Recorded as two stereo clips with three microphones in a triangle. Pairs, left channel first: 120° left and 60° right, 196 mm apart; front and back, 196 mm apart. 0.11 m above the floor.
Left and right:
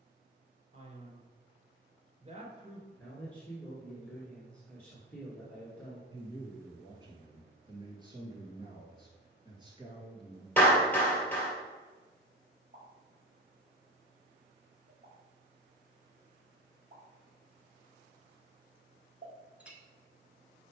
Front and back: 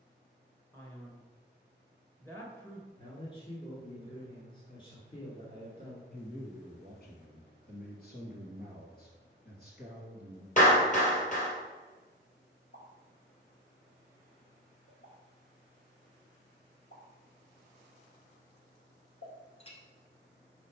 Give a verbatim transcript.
I am. That fruit. Now that she will be in good hands, and shall feel that I have done. He knew they were watching him, and made sundering mouths, and scowled and looked.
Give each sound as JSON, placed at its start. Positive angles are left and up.
{"t": 0.7, "sound": "a man speaking", "azimuth_deg": -70, "distance_m": 1.7}
{"t": 2.9, "sound": "a man speaking", "azimuth_deg": 40, "distance_m": 1.9}
{"t": 6.1, "sound": "a man speaking", "azimuth_deg": 0, "distance_m": 2.5}
{"t": 10.6, "sound": "a clap", "azimuth_deg": 40, "distance_m": 2.5}
{"t": 12.7, "sound": "a pop", "azimuth_deg": -15, "distance_m": 2.5}
{"t": 19.6, "sound": "a clink", "azimuth_deg": 20, "distance_m": 1.2}